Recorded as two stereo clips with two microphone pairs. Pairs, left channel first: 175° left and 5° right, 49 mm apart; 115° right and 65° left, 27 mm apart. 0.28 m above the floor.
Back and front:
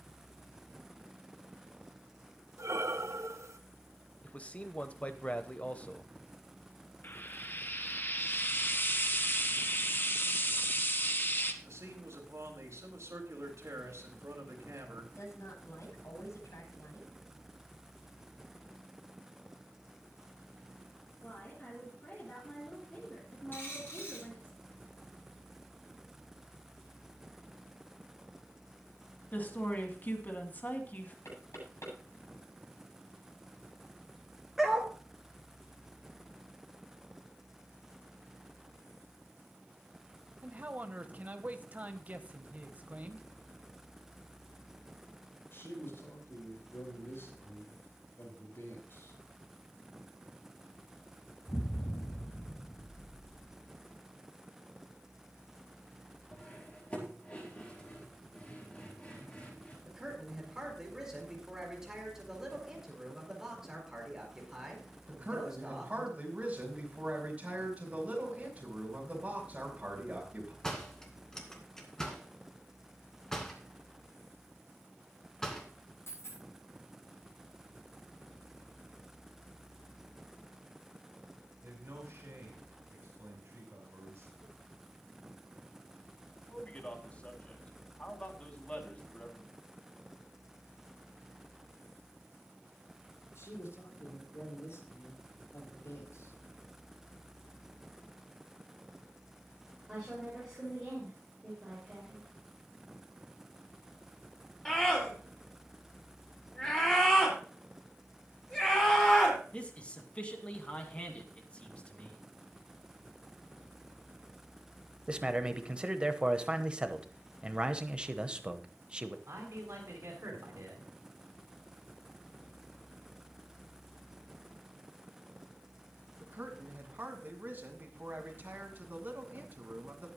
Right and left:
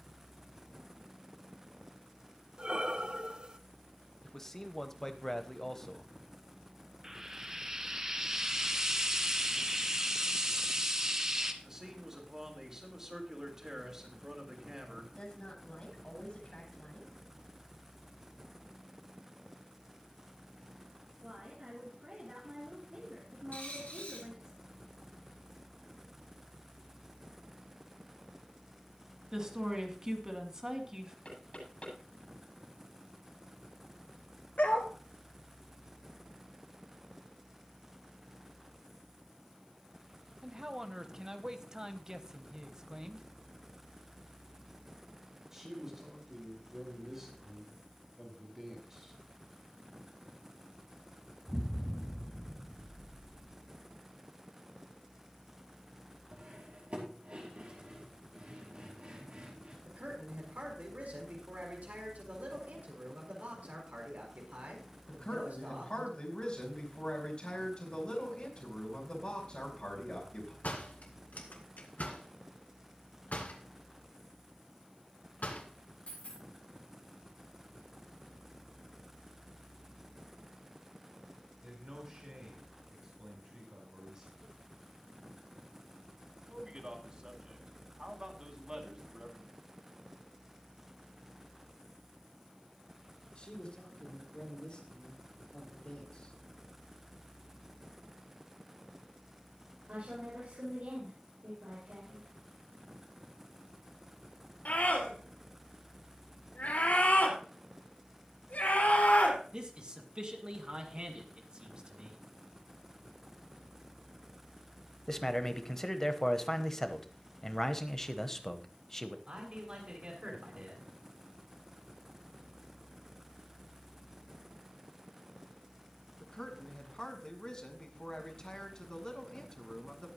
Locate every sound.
2.6 s breathing: 10° left, 0.7 m
4.2 s a man speaking: straight behind, 1.0 m
7.0 s frying: 135° left, 1.1 m
11.6 s a man speaking: straight ahead, 3.5 m
15.2 s a woman speaking: 170° right, 8 m
21.2 s a woman speaking: 110° left, 3.5 m
23.5 s a dropped coin: 135° right, 7.5 m
29.3 s a woman speaking: 130° left, 2 m
31.2 s knocking: 165° right, 9 m
34.6 s a dog barking: 90° right, 1.9 m
40.4 s a man speaking: 25° left, 1.1 m
45.5 s a man speaking: 140° left, 4.5 m
51.5 s an explosion: 175° left, 0.8 m
56.3 s cutlery clinking: 110° left, 4 m
59.9 s a man speaking: 75° left, 5 m
65.1 s a man speaking: 70° right, 3 m
70.6 s a door slam: 110° right, 2 m
76.1 s a dropped coin: 150° right, 8 m
81.6 s a man speaking: 30° left, 3 m
86.4 s a man speaking: 120° left, 2 m
93.3 s a man speaking: 165° right, 3.5 m
99.9 s a woman speaking: 75° left, 5.5 m
104.7 s a scream: 115° right, 5 m
109.5 s a man speaking: 115° left, 2 m
115.1 s a man speaking: 55° right, 1.0 m
119.3 s a man speaking: 20° left, 5.5 m
126.2 s a man speaking: 50° right, 1.9 m